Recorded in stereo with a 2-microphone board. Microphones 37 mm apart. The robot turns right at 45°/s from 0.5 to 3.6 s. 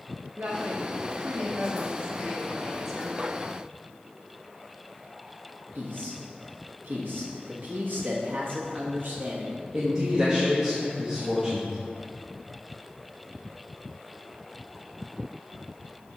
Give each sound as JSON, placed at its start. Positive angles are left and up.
{"t": 0.4, "sound": "a woman speaking", "azimuth_deg": -100, "distance_m": 0.7}
{"t": 5.8, "sound": "a man speaking", "side_deg": -60, "distance_m": 1.3}
{"t": 9.7, "sound": "a man speaking", "side_deg": -15, "distance_m": 1.0}